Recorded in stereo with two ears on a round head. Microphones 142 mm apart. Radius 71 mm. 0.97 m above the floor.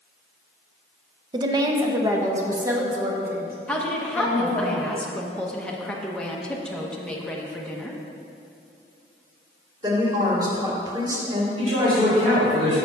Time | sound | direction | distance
1.3 | a woman speaking | 25° right (ahead or behind) | 0.6 m
3.7 | a woman speaking | 5° left (ahead or behind) | 0.9 m
9.8 | a woman speaking | 25° right (ahead or behind) | 1.7 m
11.6 | a man speaking | 40° right (ahead or behind) | 2.5 m